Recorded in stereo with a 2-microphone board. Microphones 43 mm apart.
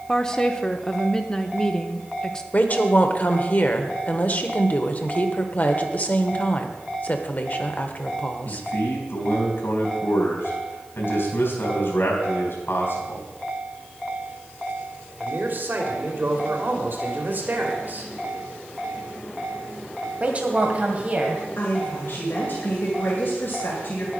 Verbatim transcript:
Far safer of a midnight meeting. Rachel won't come here unless she can do it and keep her pledge at the same time, said Felicia after a pause. Defeat the Lincoln orders and dismiss them as rapidly as possible. The mere sight of you drove her almost into hysterics. Rachel won't come here. I thought she meant to pay the greatest respect to your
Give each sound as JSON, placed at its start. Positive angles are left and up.
{"t": 0.1, "sound": "a woman speaking", "side_deg": 15, "distance_m": 0.7}
{"t": 2.5, "sound": "a woman speaking", "side_deg": 40, "distance_m": 1.1}
{"t": 8.4, "sound": "a man speaking", "side_deg": 65, "distance_m": 3.5}
{"t": 15.2, "sound": "a man speaking", "side_deg": -50, "distance_m": 1.6}
{"t": 20.2, "sound": "a woman speaking", "side_deg": -35, "distance_m": 2.0}
{"t": 21.6, "sound": "a woman speaking", "side_deg": 60, "distance_m": 2.5}